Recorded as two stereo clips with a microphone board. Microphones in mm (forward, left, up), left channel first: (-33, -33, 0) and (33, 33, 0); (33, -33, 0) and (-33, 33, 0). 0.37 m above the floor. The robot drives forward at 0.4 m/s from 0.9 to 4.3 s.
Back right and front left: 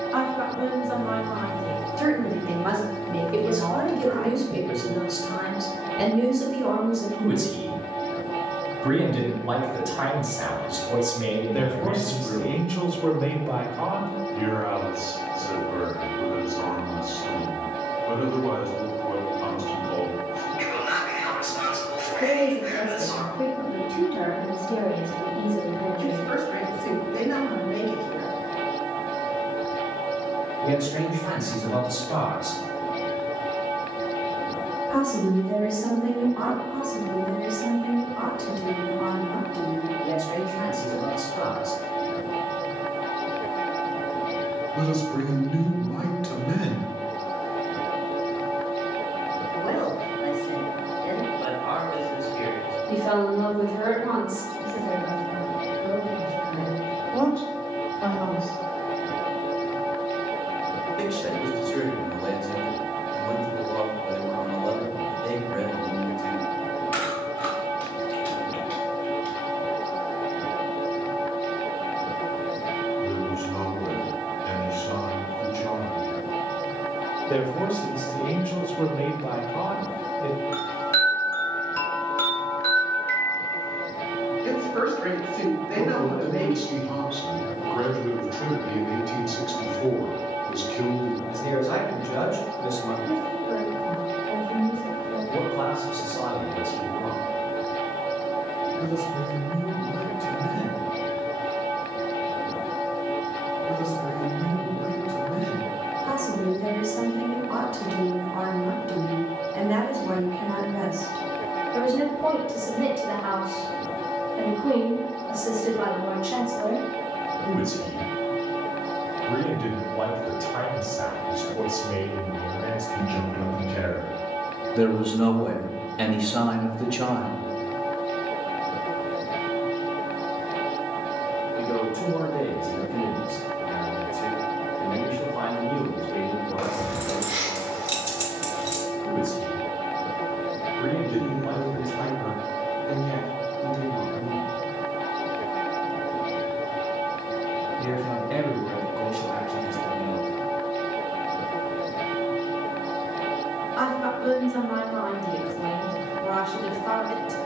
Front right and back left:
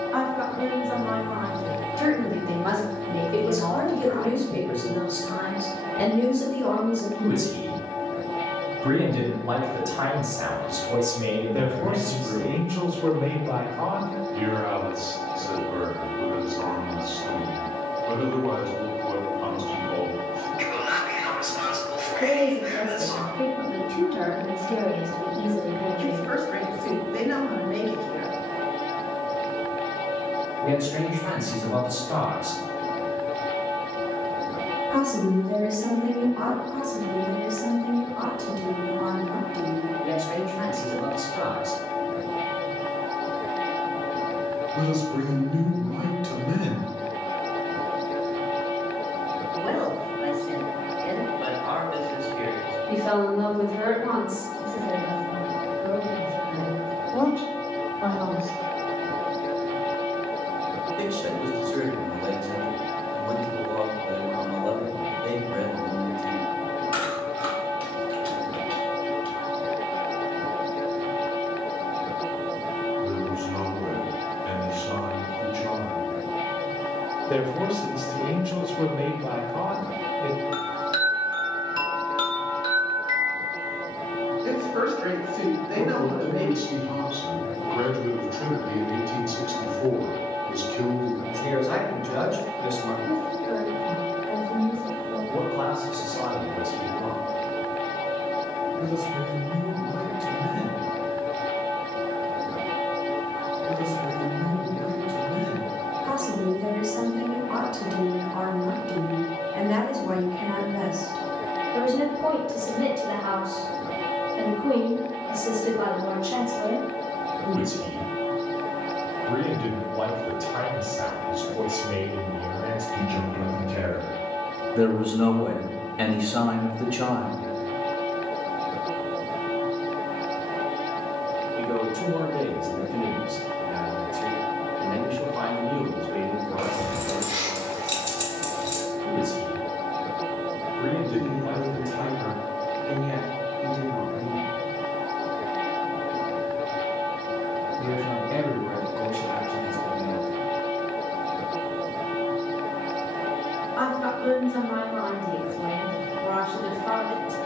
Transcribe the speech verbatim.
I've got millions on my mind. Certainly they must make It was hard to get the newspapers in those times, and news of the armies of... Who is he? Brienne didn't like the tiny sound his voice made in the command room. The angels were made by God. Dear Alice, said Bert, with his arm in a sling. But otherwise, we'll do what comes to call. You will not be held responsible for Days of resting are frequently too dark and mysterious to be easily penetrated. It's first-rate soup. They know how to make it here. He had strange fancies about the stars. Possibly there is something you ought. Possibly there is something you ought to do that ought not to do. He had strange fancies about the stars. Let us bring a new light to men. Well, I said, and but harvest is furious. He fell in love with her at once. This is their What? My house. Bigshot was deserted when the legs ended, and went to the loft where they were on a level with big red balloon too. There was nowhere any sign of the child. Their horses, the angels, were made by God. It... It's first-rate soup. They Corporal know how to make it. C. Hobson, graduate of Trinity in eighteen sixty-four, was killed in... As near as I can judge, Miss Martin. What class of society does he belong? Let us bring a new light to men. Let us bring a new light to men. Possibly there is something you ought to do and are not doing, and that is why you cannot rest. There was no point to submit to the house, and the Queen, assisted by the Lord Chancellor... Who is he? Brienne didn't like the tiny sound his voice made in the internet. He jumped up in terror. There was nowhere any sign of the child. We go two more days in the canoes, the captain answered, and then we shall find the mules waiting for us at the place. Who is he? Brienne didn't like the tiger, and yet he did not leave. They are found everywhere that glacial action has prevailed. I've got millions on my mind, he explained, or I should have thought of it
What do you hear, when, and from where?
0.1 s a woman speaking: 75° left, 0.9 m; by 1.8 s 115° left, 0.9 m
2.0 s a woman speaking: 85° left, 1.3 m; by 4.3 s 130° left, 1.5 m
3.3 s a woman speaking: 15° right, 1.3 m; by 7.1 s 30° right, 1.1 m
7.2 s a man speaking: 115° left, 1.5 m
11.5 s a man speaking: 160° left, 1.1 m
14.3 s a man speaking: 175° left, 1.9 m
20.6 s a man speaking: 165° right, 0.9 m
22.2 s a woman speaking: 135° right, 1.7 m
26.0 s a woman speaking: 135° right, 1.8 m
30.6 s a man speaking: 160° right, 1.8 m
34.9 s a woman speaking: 150° left, 1.2 m
36.7 s a woman speaking: 115° left, 1.3 m
40.0 s a man speaking: 140° right, 1.9 m
44.8 s a man speaking: 140° left, 1.1 m
49.5 s a woman speaking: 130° right, 1.7 m
51.4 s a man speaking: 170° right, 1.1 m
52.9 s a woman speaking: 150° right, 1.4 m
54.6 s a woman speaking: 115° left, 1.4 m
57.1 s a woman speaking: 170° left, 1.4 m
60.9 s a man speaking: 135° left, 1.0 m
66.9 s chewing: 155° left, 1.6 m
73.0 s a man speaking: 170° right, 1.5 m
77.3 s a man speaking: 175° right, 0.8 m
80.5 s a chime: 165° left, 0.8 m
84.4 s a woman speaking: 155° left, 1.6 m
85.8 s a man speaking: 130° left, 1.3 m
91.3 s a man speaking: 125° right, 1.1 m
93.0 s a woman speaking: 100° right, 0.8 m
95.3 s a man speaking: 175° right, 1.1 m
98.8 s a man speaking: 150° right, 1.1 m
103.7 s a man speaking: 155° left, 1.3 m
106.0 s a woman speaking: 70° left, 0.9 m
111.7 s a woman speaking: 110° left, 1.5 m
117.4 s a man speaking: 175° right, 1.4 m
123.0 s a man speaking: 105° left, 1.1 m
124.8 s a man speaking: 155° left, 0.8 m
131.6 s a man speaking: 165° right, 0.8 m
136.6 s keys jangling: 105° left, 0.9 m
139.0 s a man speaking: straight behind, 1.4 m
141.1 s a woman speaking: 130° right, 1.8 m
147.8 s a man speaking: 20° right, 0.9 m
153.8 s a woman speaking: 45° right, 1.1 m